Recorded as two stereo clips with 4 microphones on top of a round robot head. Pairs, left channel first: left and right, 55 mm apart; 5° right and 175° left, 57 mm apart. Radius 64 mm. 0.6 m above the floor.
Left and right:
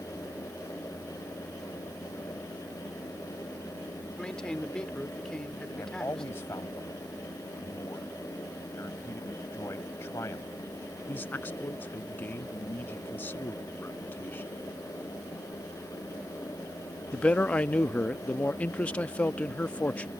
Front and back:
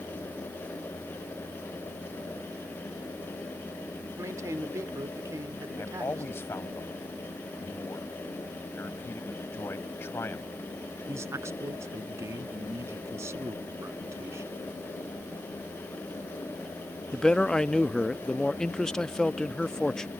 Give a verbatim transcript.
Maintain the beat route the cane had attached. He had always found them more. Arachne enjoyed triumph. These exploits had gained Luigi considerable reputation. The better I knew her, the more interest I felt in her fortune.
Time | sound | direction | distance
4.2 | a man speaking | 165° left | ?
5.8 | a man speaking | 40° left | ?
11.1 | a man speaking | 145° left | ?
17.1 | a man speaking | 65° left | ?